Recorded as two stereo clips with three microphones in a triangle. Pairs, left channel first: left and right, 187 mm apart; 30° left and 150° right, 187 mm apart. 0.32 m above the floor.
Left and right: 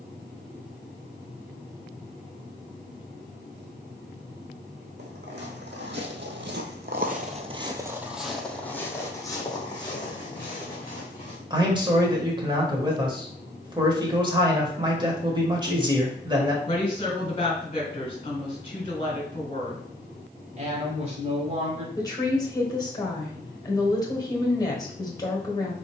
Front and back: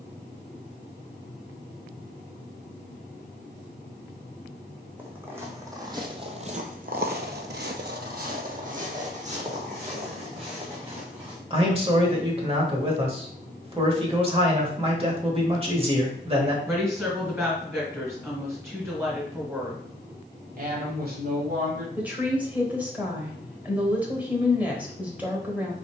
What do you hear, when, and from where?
5.0 s footsteps: 70° right, 1.3 m; by 11.4 s 150° left, 2 m
11.5 s a man speaking: 130° right, 1.1 m
16.7 s a woman speaking: 140° left, 1.7 m
20.6 s a woman speaking: 135° right, 1.4 m
22.0 s a woman speaking: 135° left, 1.1 m